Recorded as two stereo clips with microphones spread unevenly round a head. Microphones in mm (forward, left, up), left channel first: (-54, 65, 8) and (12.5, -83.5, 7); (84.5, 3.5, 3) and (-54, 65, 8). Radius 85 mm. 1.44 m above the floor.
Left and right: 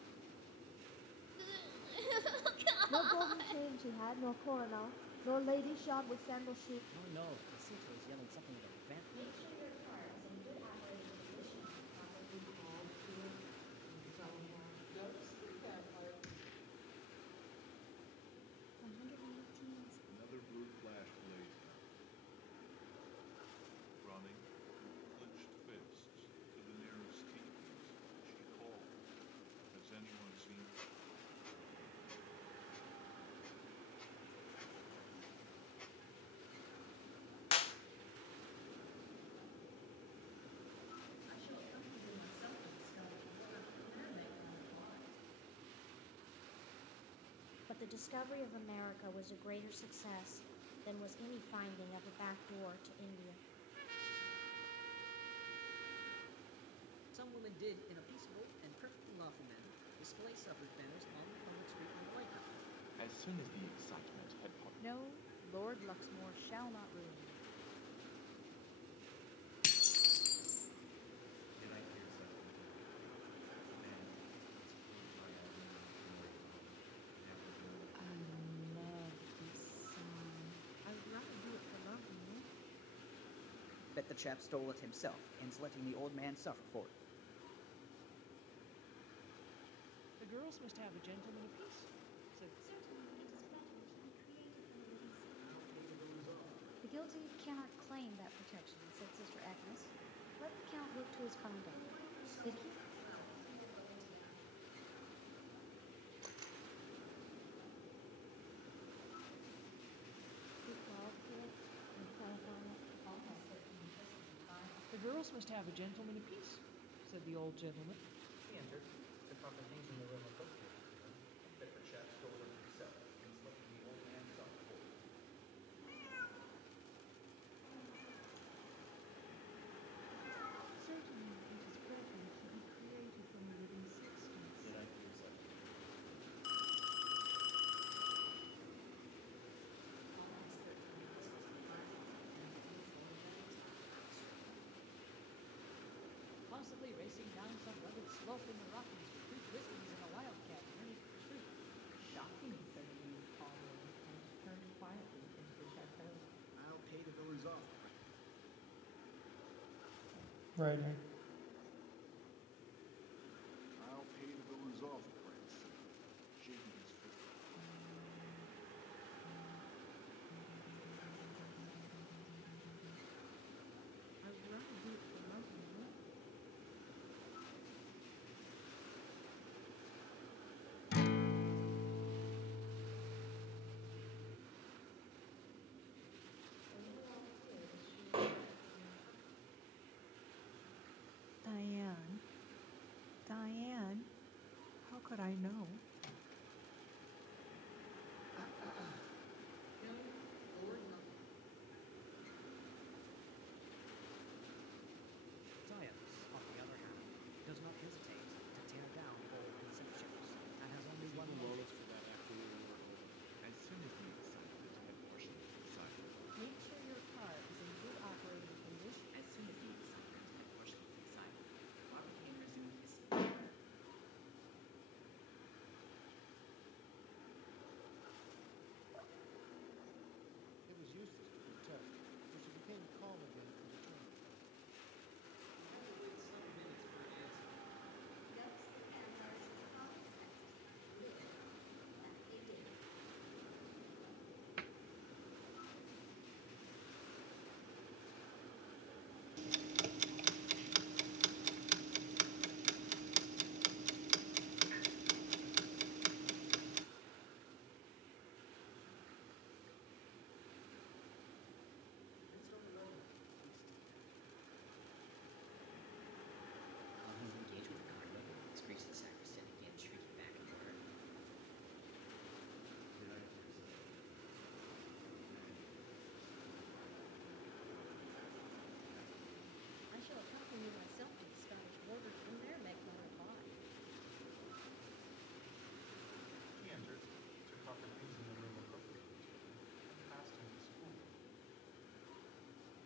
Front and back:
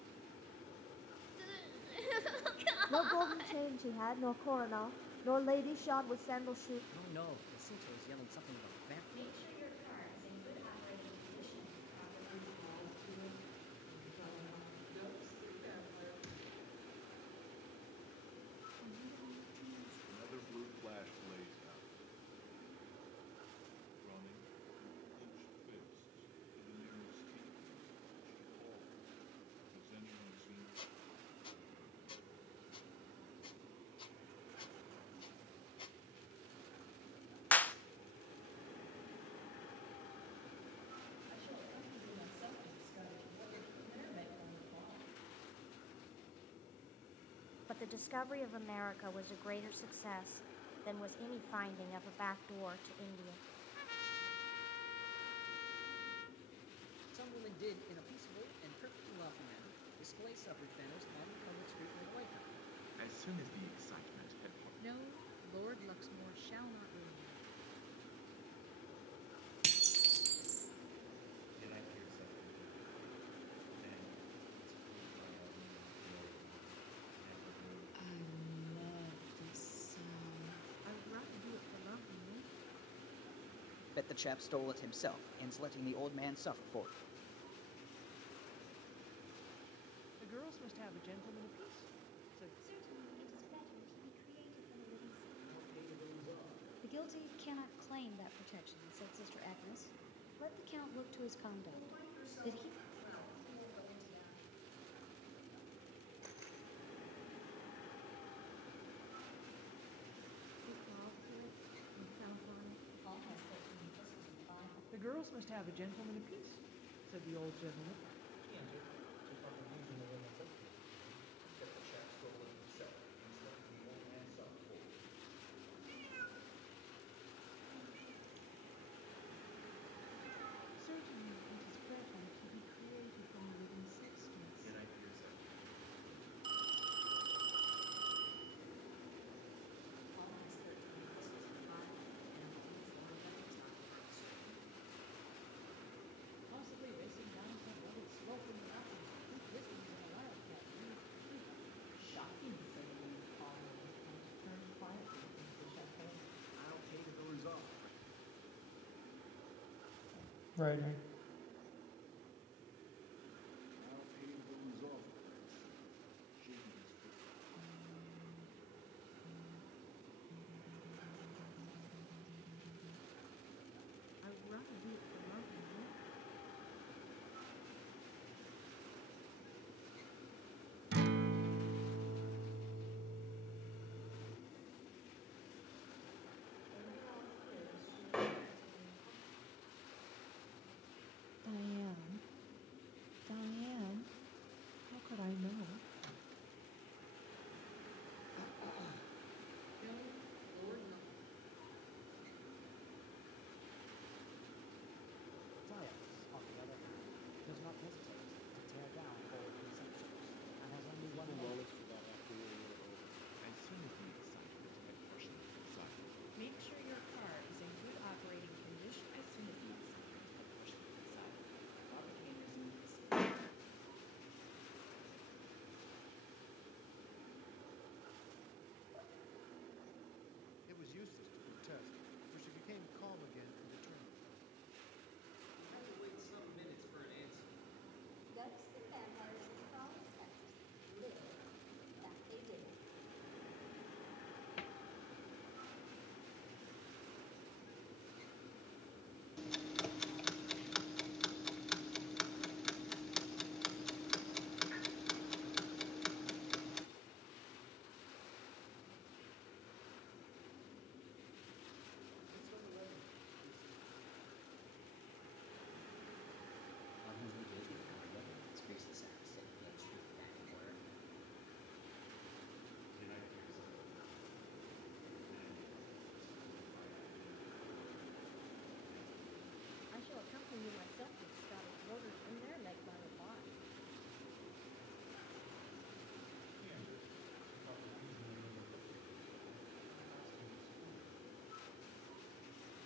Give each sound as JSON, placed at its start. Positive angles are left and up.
{"t": 1.4, "sound": "crying", "azimuth_deg": -125, "distance_m": 0.9}
{"t": 2.9, "sound": "a woman speaking", "azimuth_deg": 50, "distance_m": 0.6}
{"t": 6.9, "sound": "a man speaking", "azimuth_deg": -15, "distance_m": 0.7}
{"t": 9.1, "sound": "a woman speaking", "azimuth_deg": 5, "distance_m": 7.5}
{"t": 12.3, "sound": "a woman speaking", "azimuth_deg": 15, "distance_m": 5.0}
{"t": 14.8, "sound": "a woman speaking", "azimuth_deg": 175, "distance_m": 5.0}
{"t": 16.2, "sound": "a gunshot", "azimuth_deg": 105, "distance_m": 2.5}
{"t": 18.8, "sound": "a woman speaking", "azimuth_deg": 165, "distance_m": 1.2}
{"t": 20.1, "sound": "a man speaking", "azimuth_deg": 75, "distance_m": 1.7}
{"t": 24.0, "sound": "a man speaking", "azimuth_deg": -150, "distance_m": 1.4}
{"t": 30.8, "sound": "a squeak", "azimuth_deg": 30, "distance_m": 0.7}
{"t": 37.5, "sound": "a clap", "azimuth_deg": 55, "distance_m": 0.6}
{"t": 41.3, "sound": "a woman speaking", "azimuth_deg": 120, "distance_m": 9.5}
{"t": 47.7, "sound": "a woman speaking", "azimuth_deg": 55, "distance_m": 0.9}
{"t": 53.8, "sound": "a trumpet", "azimuth_deg": -25, "distance_m": 0.7}
{"t": 57.1, "sound": "a man speaking", "azimuth_deg": -55, "distance_m": 1.2}
{"t": 63.0, "sound": "a man speaking", "azimuth_deg": 175, "distance_m": 1.4}
{"t": 64.8, "sound": "a woman speaking", "azimuth_deg": -170, "distance_m": 0.5}
{"t": 69.6, "sound": "dishes clattering", "azimuth_deg": 130, "distance_m": 0.6}
{"t": 71.6, "sound": "a man speaking", "azimuth_deg": 130, "distance_m": 7.0}
{"t": 77.9, "sound": "a woman speaking", "azimuth_deg": 15, "distance_m": 1.3}
{"t": 80.8, "sound": "a woman speaking", "azimuth_deg": 145, "distance_m": 1.1}
{"t": 84.0, "sound": "a man speaking", "azimuth_deg": 40, "distance_m": 0.7}
{"t": 90.2, "sound": "a woman speaking", "azimuth_deg": -110, "distance_m": 0.6}
{"t": 92.6, "sound": "a woman speaking", "azimuth_deg": 120, "distance_m": 2.5}
{"t": 95.4, "sound": "a man speaking", "azimuth_deg": -70, "distance_m": 4.5}
{"t": 96.8, "sound": "a woman speaking", "azimuth_deg": 20, "distance_m": 1.3}
{"t": 101.7, "sound": "a woman speaking", "azimuth_deg": -45, "distance_m": 8.0}
{"t": 106.2, "sound": "a camera shutter", "azimuth_deg": -135, "distance_m": 4.5}
{"t": 110.7, "sound": "a woman speaking", "azimuth_deg": 170, "distance_m": 1.0}
{"t": 113.0, "sound": "a woman speaking", "azimuth_deg": 35, "distance_m": 7.0}
{"t": 114.9, "sound": "a woman speaking", "azimuth_deg": -125, "distance_m": 1.2}
{"t": 118.4, "sound": "a man speaking", "azimuth_deg": -145, "distance_m": 5.5}
{"t": 121.6, "sound": "a man speaking", "azimuth_deg": 20, "distance_m": 5.0}
{"t": 125.8, "sound": "a cat meowing", "azimuth_deg": 180, "distance_m": 1.0}
{"t": 130.8, "sound": "a woman speaking", "azimuth_deg": -30, "distance_m": 1.1}
{"t": 134.6, "sound": "a man speaking", "azimuth_deg": 170, "distance_m": 5.5}
{"t": 136.4, "sound": "a phone ringing", "azimuth_deg": 100, "distance_m": 1.0}
{"t": 140.2, "sound": "a woman speaking", "azimuth_deg": -30, "distance_m": 4.5}
{"t": 146.5, "sound": "a man speaking", "azimuth_deg": -155, "distance_m": 2.0}
{"t": 151.9, "sound": "a woman speaking", "azimuth_deg": 30, "distance_m": 2.5}
{"t": 156.6, "sound": "a man speaking", "azimuth_deg": -35, "distance_m": 1.7}
{"t": 158.0, "sound": "writing", "azimuth_deg": -55, "distance_m": 1.3}
{"t": 163.8, "sound": "a man speaking", "azimuth_deg": -155, "distance_m": 1.9}
{"t": 167.4, "sound": "a phone buzzing", "azimuth_deg": 100, "distance_m": 0.7}
{"t": 174.2, "sound": "a woman speaking", "azimuth_deg": -30, "distance_m": 1.2}
{"t": 180.9, "sound": "a guitar", "azimuth_deg": 145, "distance_m": 0.7}
{"t": 186.7, "sound": "a woman speaking", "azimuth_deg": 50, "distance_m": 5.0}
{"t": 188.1, "sound": "hammering", "azimuth_deg": -110, "distance_m": 1.5}
{"t": 191.4, "sound": "a woman speaking", "azimuth_deg": -145, "distance_m": 0.8}
{"t": 196.0, "sound": "a microwave", "azimuth_deg": 150, "distance_m": 1.1}
{"t": 198.4, "sound": "throat clearing", "azimuth_deg": 25, "distance_m": 1.2}
{"t": 199.8, "sound": "a woman speaking", "azimuth_deg": 140, "distance_m": 4.5}
{"t": 205.7, "sound": "a man speaking", "azimuth_deg": -90, "distance_m": 1.0}
{"t": 211.0, "sound": "a man speaking", "azimuth_deg": -85, "distance_m": 0.8}
{"t": 213.4, "sound": "a man speaking", "azimuth_deg": -55, "distance_m": 0.7}
{"t": 216.4, "sound": "a woman speaking", "azimuth_deg": 5, "distance_m": 2.0}
{"t": 219.1, "sound": "a man speaking", "azimuth_deg": -75, "distance_m": 3.0}
{"t": 223.1, "sound": "hammering", "azimuth_deg": 65, "distance_m": 0.8}
{"t": 228.9, "sound": "dripping", "azimuth_deg": -140, "distance_m": 1.9}
{"t": 230.7, "sound": "a man speaking", "azimuth_deg": -10, "distance_m": 0.7}
{"t": 235.6, "sound": "a man speaking", "azimuth_deg": -35, "distance_m": 4.0}
{"t": 238.3, "sound": "a woman speaking", "azimuth_deg": 95, "distance_m": 5.5}
{"t": 244.6, "sound": "a cupboard door", "azimuth_deg": -75, "distance_m": 0.8}
{"t": 249.4, "sound": "ticking", "azimuth_deg": -110, "distance_m": 0.7}
{"t": 262.3, "sound": "a man speaking", "azimuth_deg": 130, "distance_m": 3.0}
{"t": 267.0, "sound": "a man speaking", "azimuth_deg": -95, "distance_m": 3.0}
{"t": 273.0, "sound": "a man speaking", "azimuth_deg": 5, "distance_m": 4.5}
{"t": 279.9, "sound": "a woman speaking", "azimuth_deg": -105, "distance_m": 1.6}
{"t": 286.6, "sound": "a man speaking", "azimuth_deg": -150, "distance_m": 5.5}